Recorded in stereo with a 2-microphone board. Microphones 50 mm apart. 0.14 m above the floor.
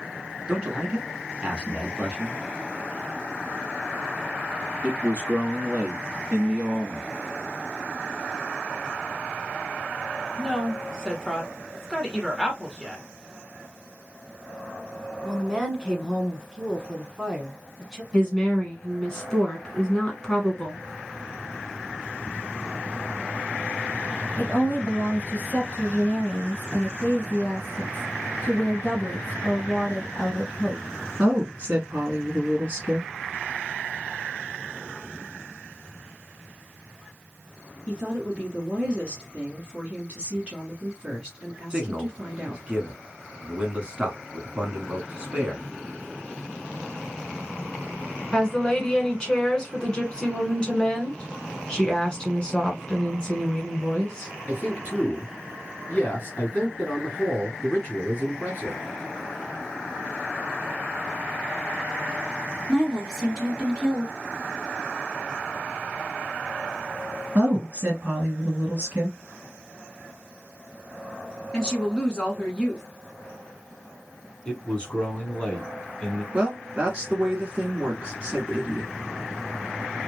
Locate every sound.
0.5 s a man speaking: 20° right (ahead or behind), 1.3 m
4.8 s a man speaking: 30° right (ahead or behind), 1.3 m
10.4 s a woman speaking: 5° right (ahead or behind), 1.3 m
15.2 s a woman speaking: 15° left (ahead or behind), 1.1 m
18.1 s a woman speaking: 15° left (ahead or behind), 1.4 m
24.4 s a woman speaking: 35° left (ahead or behind), 1.4 m
31.2 s a woman speaking: 30° right (ahead or behind), 1.2 m
37.9 s a woman speaking: 20° right (ahead or behind), 1.8 m
41.7 s a man speaking: 20° right (ahead or behind), 1.0 m
48.3 s a woman speaking: 20° left (ahead or behind), 1.2 m
54.5 s a man speaking: 35° left (ahead or behind), 2 m
62.7 s a woman speaking: 5° right (ahead or behind), 1.8 m
67.3 s a woman speaking: 30° right (ahead or behind), 1.6 m
71.5 s a woman speaking: 15° left (ahead or behind), 1.2 m
74.5 s a man speaking: 20° left (ahead or behind), 1.1 m
76.3 s a woman speaking: 25° right (ahead or behind), 1.4 m